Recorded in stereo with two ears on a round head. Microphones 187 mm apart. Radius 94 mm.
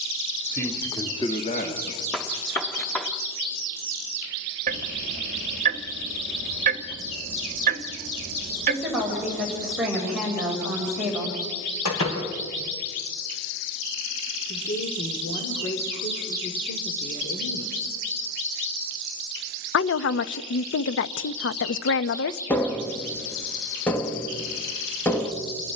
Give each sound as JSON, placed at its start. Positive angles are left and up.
{"t": 0.5, "sound": "a man speaking", "side_deg": 5, "distance_m": 2.0}
{"t": 2.1, "sound": "a gunshot", "side_deg": 0, "distance_m": 1.5}
{"t": 4.7, "sound": "ticking", "side_deg": -40, "distance_m": 1.0}
{"t": 8.7, "sound": "a woman speaking", "side_deg": -5, "distance_m": 4.0}
{"t": 11.8, "sound": "a door slam", "side_deg": 85, "distance_m": 4.5}
{"t": 14.5, "sound": "a woman speaking", "side_deg": 40, "distance_m": 2.0}
{"t": 19.7, "sound": "a woman speaking", "side_deg": 60, "distance_m": 0.7}
{"t": 22.5, "sound": "tapping", "side_deg": 10, "distance_m": 1.6}